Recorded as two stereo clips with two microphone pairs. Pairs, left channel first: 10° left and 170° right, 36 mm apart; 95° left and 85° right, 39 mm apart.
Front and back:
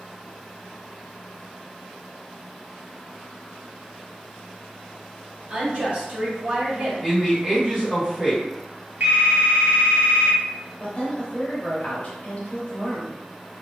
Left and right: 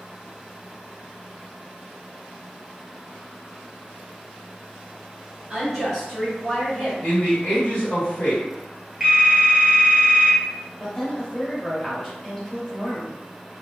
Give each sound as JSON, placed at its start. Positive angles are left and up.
{"t": 5.5, "sound": "a woman speaking", "azimuth_deg": -150, "distance_m": 1.8}
{"t": 7.0, "sound": "a man speaking", "azimuth_deg": 130, "distance_m": 1.7}
{"t": 9.0, "sound": "a phone ringing", "azimuth_deg": -160, "distance_m": 1.5}
{"t": 10.8, "sound": "a woman speaking", "azimuth_deg": 40, "distance_m": 1.4}